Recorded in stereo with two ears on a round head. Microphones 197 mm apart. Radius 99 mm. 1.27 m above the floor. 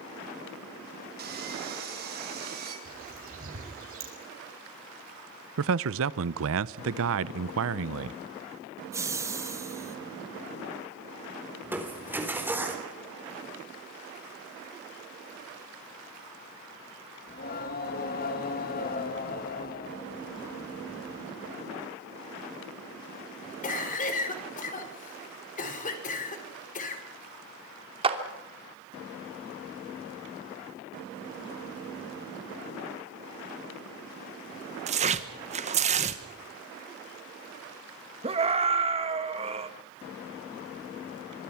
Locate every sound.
1.2 s sawing: 45° right (ahead or behind), 4.5 m
2.9 s a bird: 70° right (ahead or behind), 9.5 m
5.6 s a man speaking: 70° right (ahead or behind), 0.6 m
8.9 s laughter: 15° right (ahead or behind), 1.9 m
11.6 s crushing: 10° right (ahead or behind), 3.5 m
17.3 s singing: 40° left (ahead or behind), 2.0 m
23.6 s a cough: 40° left (ahead or behind), 4 m
28.0 s a clap: 25° right (ahead or behind), 2.5 m
34.9 s tearing paper: 30° right (ahead or behind), 1.3 m
38.2 s a scream: 30° right (ahead or behind), 1.9 m